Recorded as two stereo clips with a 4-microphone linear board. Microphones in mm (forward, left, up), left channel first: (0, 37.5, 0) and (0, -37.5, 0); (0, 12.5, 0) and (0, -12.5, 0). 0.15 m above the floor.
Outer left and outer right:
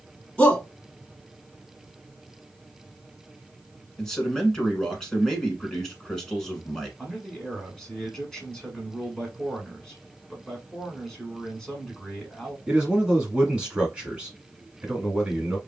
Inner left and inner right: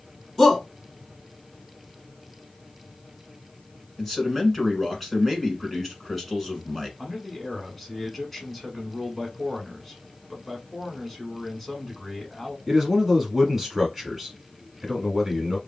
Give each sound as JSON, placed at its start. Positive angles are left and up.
{"t": 0.4, "sound": "a shout", "side_deg": 15, "distance_m": 1.2}
{"t": 4.0, "sound": "a man speaking", "side_deg": 10, "distance_m": 1.3}
{"t": 7.0, "sound": "a man speaking", "side_deg": 5, "distance_m": 1.2}
{"t": 12.7, "sound": "a man speaking", "side_deg": -15, "distance_m": 1.3}